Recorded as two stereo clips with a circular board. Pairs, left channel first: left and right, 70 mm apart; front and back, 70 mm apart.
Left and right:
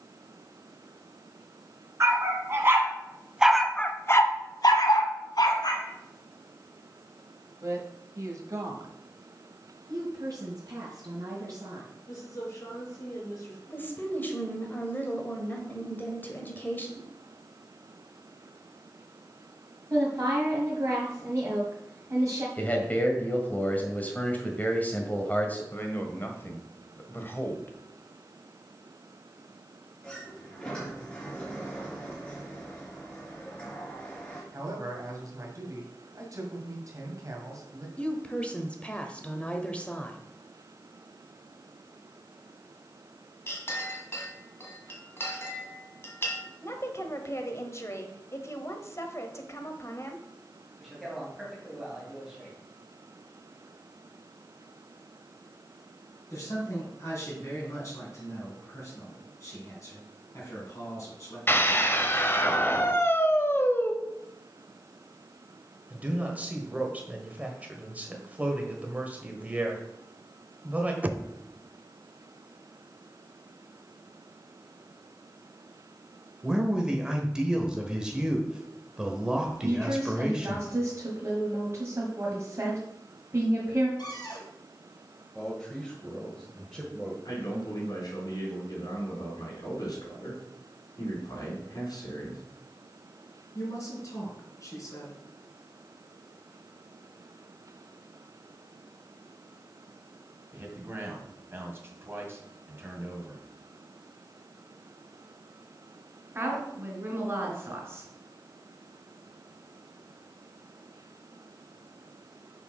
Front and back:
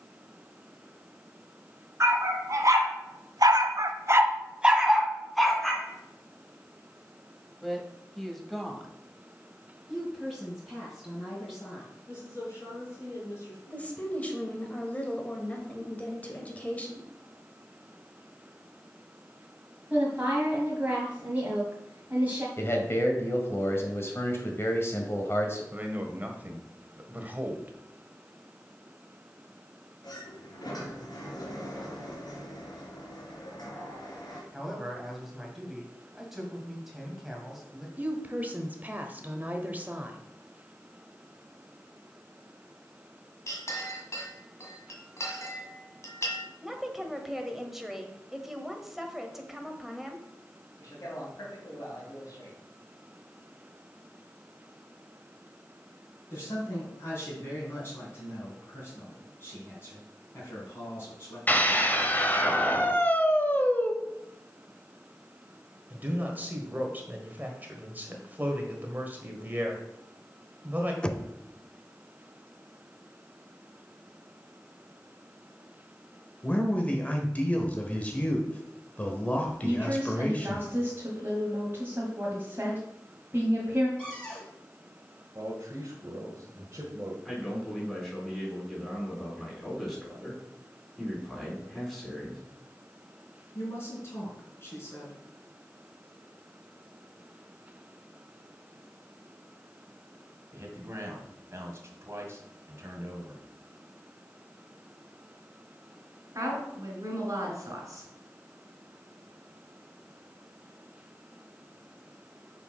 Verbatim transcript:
But he is gone. Few persons passed on either side. Missus O'Shaughnessy and Mister The Spanish women are little or nothing indebted to education. For the fire and the grass and the oak and the shed. It had bare deal floors and was furnished with very simple hearts. They know of nothing but hope. However, as was my duty, I took with me ten camels and the few persons passed on either side. Nothing can repair the injury. If you once suffer it to come upon him, we shall get along perfectly well, I do assure you. There's something I should very much like to know personally, she answered, after a pause which swept her. I do not see ropes manufactured and set floating at the mercy of the air, but I... Where were the ideals of his youth, the lofty Beatrice aspirations? Justice took little notice of what he said, being appeared. All tree squirrels and chipmunk. I don't believe I shall be able to get on without my eldest daughter, he replied, half serious. You mustn't talk, she said. He hit the ground, bounced twice, and turned over. Out with remoulade sauce.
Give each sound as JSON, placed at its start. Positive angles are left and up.
{"t": 2.0, "sound": "a dog barking", "azimuth_deg": -135, "distance_m": 1.6}
{"t": 7.6, "sound": "a woman speaking", "azimuth_deg": -90, "distance_m": 1.5}
{"t": 9.9, "sound": "a woman speaking", "azimuth_deg": -80, "distance_m": 2.5}
{"t": 12.1, "sound": "a woman speaking", "azimuth_deg": 50, "distance_m": 4.0}
{"t": 13.7, "sound": "a woman speaking", "azimuth_deg": 50, "distance_m": 1.6}
{"t": 19.9, "sound": "a woman speaking", "azimuth_deg": -120, "distance_m": 1.9}
{"t": 22.6, "sound": "a man speaking", "azimuth_deg": 35, "distance_m": 1.7}
{"t": 25.7, "sound": "a man speaking", "azimuth_deg": 125, "distance_m": 1.3}
{"t": 30.0, "sound": "a sliding door", "azimuth_deg": 15, "distance_m": 2.5}
{"t": 34.5, "sound": "a man speaking", "azimuth_deg": -95, "distance_m": 2.5}
{"t": 38.0, "sound": "a woman speaking", "azimuth_deg": 145, "distance_m": 1.0}
{"t": 43.5, "sound": "a clink", "azimuth_deg": 40, "distance_m": 1.6}
{"t": 46.6, "sound": "a woman speaking", "azimuth_deg": 95, "distance_m": 1.1}
{"t": 50.8, "sound": "a man speaking", "azimuth_deg": 0, "distance_m": 2.5}
{"t": 56.3, "sound": "a man speaking", "azimuth_deg": 50, "distance_m": 3.5}
{"t": 61.5, "sound": "a scream", "azimuth_deg": 50, "distance_m": 1.1}
{"t": 65.9, "sound": "a man speaking", "azimuth_deg": -140, "distance_m": 1.6}
{"t": 71.0, "sound": "knocking", "azimuth_deg": -60, "distance_m": 0.6}
{"t": 76.4, "sound": "a man speaking", "azimuth_deg": -25, "distance_m": 1.1}
{"t": 79.7, "sound": "a woman speaking", "azimuth_deg": -130, "distance_m": 1.6}
{"t": 84.0, "sound": "a cupboard door", "azimuth_deg": 70, "distance_m": 3.5}
{"t": 85.3, "sound": "a man speaking", "azimuth_deg": 180, "distance_m": 1.5}
{"t": 87.2, "sound": "a man speaking", "azimuth_deg": 80, "distance_m": 4.0}
{"t": 93.5, "sound": "a woman speaking", "azimuth_deg": 50, "distance_m": 3.5}
{"t": 100.5, "sound": "a man speaking", "azimuth_deg": -135, "distance_m": 1.8}
{"t": 106.3, "sound": "a woman speaking", "azimuth_deg": -140, "distance_m": 3.0}